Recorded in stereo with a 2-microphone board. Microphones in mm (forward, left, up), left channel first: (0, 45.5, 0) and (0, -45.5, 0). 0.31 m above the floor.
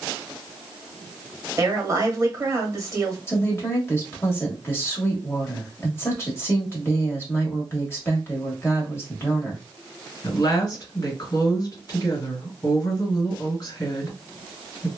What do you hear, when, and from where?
1.6 s a woman speaking: 35° right (ahead or behind), 1.1 m
3.3 s a woman speaking: 30° left (ahead or behind), 1.2 m
10.2 s a woman speaking: 45° left (ahead or behind), 1.9 m